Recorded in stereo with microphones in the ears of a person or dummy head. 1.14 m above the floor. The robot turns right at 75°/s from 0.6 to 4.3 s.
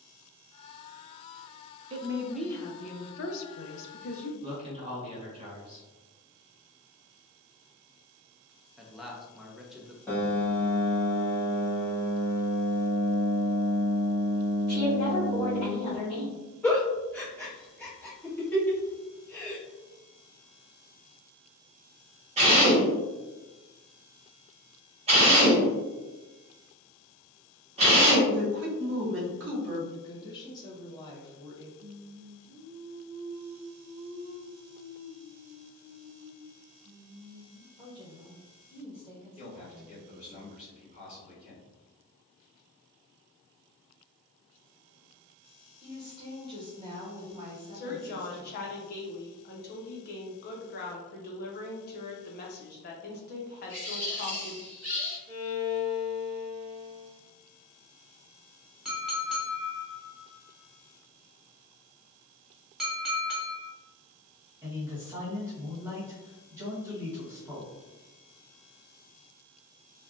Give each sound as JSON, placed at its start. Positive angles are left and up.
{"t": 1.9, "sound": "a woman speaking", "azimuth_deg": -40, "distance_m": 0.6}
{"t": 4.4, "sound": "a man speaking", "side_deg": -20, "distance_m": 1.3}
{"t": 8.8, "sound": "a man speaking", "side_deg": -5, "distance_m": 0.5}
{"t": 10.1, "sound": "a piano", "side_deg": 20, "distance_m": 1.2}
{"t": 14.7, "sound": "a woman speaking", "side_deg": 45, "distance_m": 1.9}
{"t": 16.6, "sound": "a giggle", "side_deg": 20, "distance_m": 0.9}
{"t": 22.4, "sound": "a drill", "side_deg": -25, "distance_m": 1.0}
{"t": 28.3, "sound": "a woman speaking", "side_deg": -60, "distance_m": 1.0}
{"t": 29.9, "sound": "a woman speaking", "side_deg": 15, "distance_m": 1.1}
{"t": 31.8, "sound": "singing", "side_deg": -50, "distance_m": 0.6}
{"t": 37.8, "sound": "a woman speaking", "side_deg": 0, "distance_m": 1.3}
{"t": 39.4, "sound": "a man speaking", "side_deg": 45, "distance_m": 2.0}
{"t": 45.8, "sound": "a woman speaking", "side_deg": -15, "distance_m": 1.0}
{"t": 47.7, "sound": "a woman speaking", "side_deg": 60, "distance_m": 0.8}
{"t": 53.7, "sound": "a bird", "side_deg": -5, "distance_m": 1.7}
{"t": 55.3, "sound": "a violin", "side_deg": 50, "distance_m": 1.7}
{"t": 58.9, "sound": "a clink", "side_deg": 5, "distance_m": 0.9}
{"t": 64.6, "sound": "a man speaking", "side_deg": -5, "distance_m": 1.5}